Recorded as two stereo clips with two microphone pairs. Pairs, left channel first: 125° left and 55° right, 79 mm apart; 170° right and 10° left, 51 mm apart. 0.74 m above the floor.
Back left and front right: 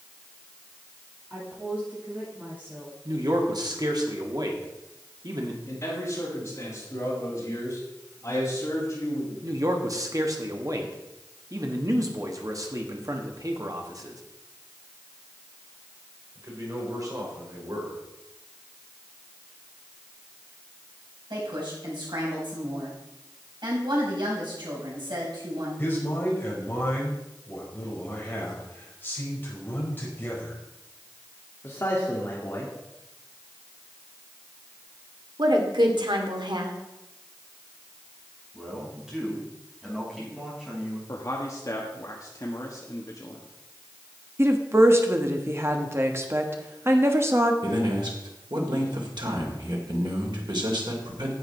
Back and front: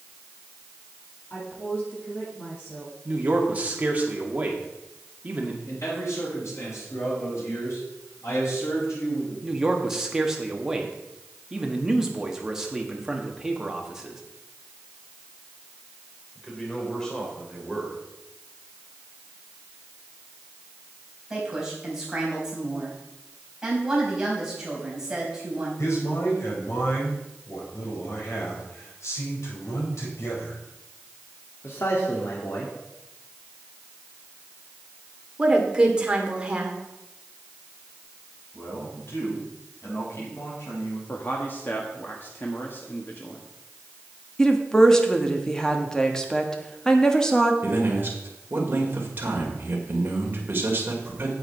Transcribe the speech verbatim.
I paused to collect myself. New York was scarcely awake. Even in, in every circumstance throughout those years, I have served you with... New York was scarcely awake. Even the newsboys were asleep in front of the paper offices. It could be no worse off than they were. They pushed and scrambled some more. And one of the youngest children said to one, "His mind and mine, what little I have, seem to run together." Precisely, my boy. What a good time we'll have. Well, do, and I'll keep watch on you. Her haughty step waxed timorous and vigilant. He'd have burst with it if he hadn't, I expect. I never saw it. He then asked what length of time he had been known to possess that propensity.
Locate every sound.
1.3 s a woman speaking: 125° right, 6 m; by 3.0 s 115° right, 5 m
3.0 s a man speaking: 45° right, 2 m
5.7 s a man speaking: 175° right, 5.5 m
9.4 s a man speaking: 65° right, 1.6 m
16.4 s a man speaking: 95° right, 4 m
21.3 s a woman speaking: 65° right, 4.5 m
25.8 s a man speaking: 165° right, 4.5 m
31.6 s a man speaking: 175° right, 1.8 m
35.4 s a woman speaking: 60° right, 1.9 m
38.5 s a man speaking: 135° right, 6 m
41.1 s a man speaking: 160° left, 1.2 m
44.4 s a woman speaking: 95° right, 1.4 m
47.6 s a man speaking: 35° right, 2 m